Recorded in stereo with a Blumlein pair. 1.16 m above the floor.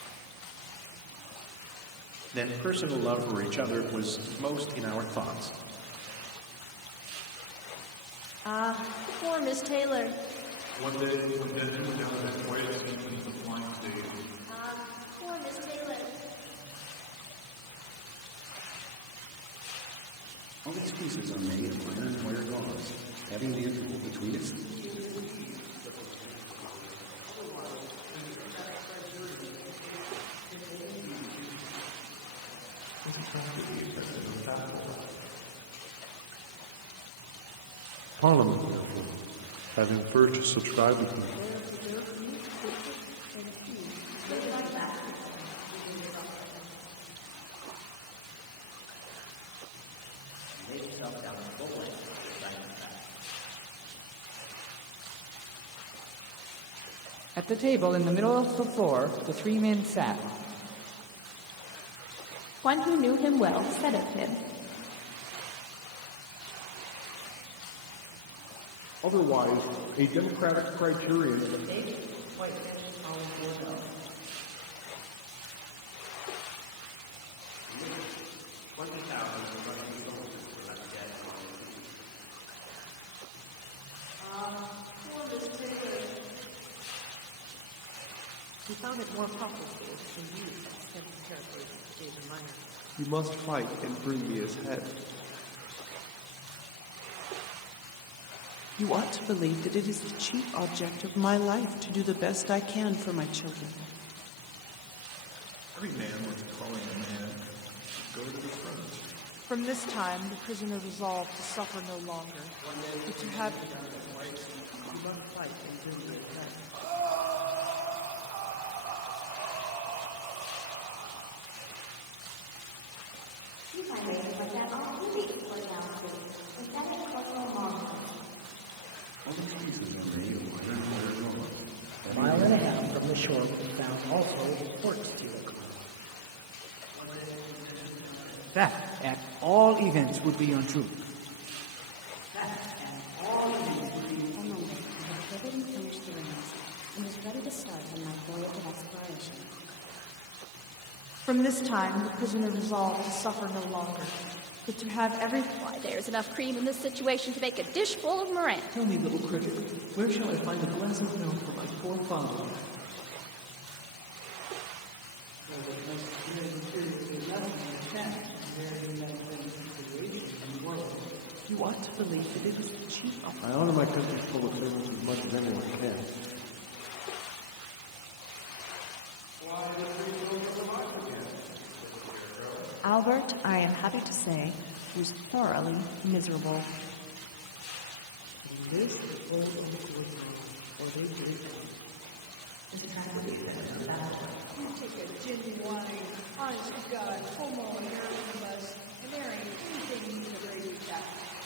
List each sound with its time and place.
2.3 s a man speaking: 20° right, 1.7 m
8.4 s a woman speaking: 30° left, 1.1 m
10.8 s a man speaking: 50° left, 3.5 m
14.5 s a woman speaking: 30° left, 3 m
20.6 s a man speaking: 15° right, 2.5 m
24.7 s a man speaking: 15° right, 2.5 m
27.3 s a man speaking: 40° left, 3 m
33.0 s a man speaking: 60° left, 1.5 m
38.2 s a man speaking: 60° right, 0.7 m
41.4 s a woman speaking: 55° left, 1.2 m
44.1 s a woman speaking: 60° left, 3 m
50.5 s a man speaking: 55° left, 2 m
57.4 s a man speaking: 25° right, 0.9 m
62.6 s a woman speaking: 40° left, 1.0 m
69.0 s a man speaking: 55° left, 0.6 m
71.7 s a woman speaking: 55° right, 2 m
77.7 s a man speaking: 60° left, 2 m
84.2 s a woman speaking: 35° left, 2.5 m
88.7 s a woman speaking: 45° right, 1.1 m
93.0 s a man speaking: 5° left, 1.2 m
98.8 s a woman speaking: 35° left, 0.8 m
105.8 s a man speaking: 10° right, 2 m
109.5 s a woman speaking: 10° left, 0.6 m
112.6 s a man speaking: 15° right, 4.5 m
114.9 s a man speaking: 65° left, 0.9 m
116.7 s breathing: 50° right, 0.8 m
123.7 s a woman speaking: 55° left, 3.5 m
129.3 s a man speaking: 60° right, 1.4 m
132.1 s a man speaking: 60° right, 1.0 m
136.9 s a man speaking: 65° left, 4 m
138.6 s a man speaking: 45° right, 0.6 m
142.3 s a man speaking: 55° left, 2.5 m
144.4 s a woman speaking: 20° left, 1.8 m
151.3 s a woman speaking: 10° left, 1.3 m
155.6 s a woman speaking: 15° right, 0.7 m
158.7 s a man speaking: 5° right, 1.6 m
165.4 s a woman speaking: 50° right, 2.5 m
171.5 s a woman speaking: 55° right, 1.0 m
173.4 s a man speaking: 50° left, 0.9 m
179.4 s a man speaking: 60° left, 3 m
182.8 s a woman speaking: 60° left, 0.5 m
188.4 s a woman speaking: 70° left, 0.7 m
192.7 s a man speaking: 70° right, 2.5 m
194.6 s a woman speaking: 40° right, 1.9 m